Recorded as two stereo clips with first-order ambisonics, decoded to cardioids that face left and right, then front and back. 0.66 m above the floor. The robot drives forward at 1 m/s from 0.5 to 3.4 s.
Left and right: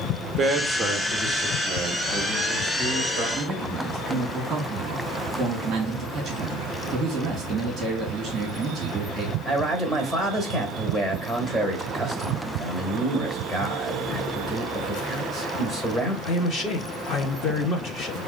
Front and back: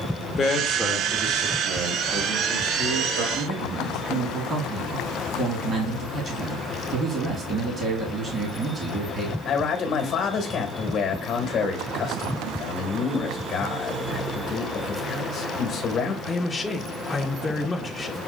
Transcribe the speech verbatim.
bad side to the supply of excused chemical company, former commandant of Petrochem, for whose arrest the Military Revolutionary Committee will pay. I arrived at my father's capital where, contrary to custom, found a numerous guard at the gate of the palace who surround. I am ashamed. I am very much ashamed.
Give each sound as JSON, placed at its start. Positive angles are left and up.
{"t": 0.2, "sound": "a man speaking", "azimuth_deg": -35, "distance_m": 0.8}
{"t": 3.4, "sound": "a man speaking", "azimuth_deg": -155, "distance_m": 1.1}
{"t": 9.4, "sound": "a man speaking", "azimuth_deg": 25, "distance_m": 1.2}
{"t": 16.2, "sound": "a man speaking", "azimuth_deg": 75, "distance_m": 0.7}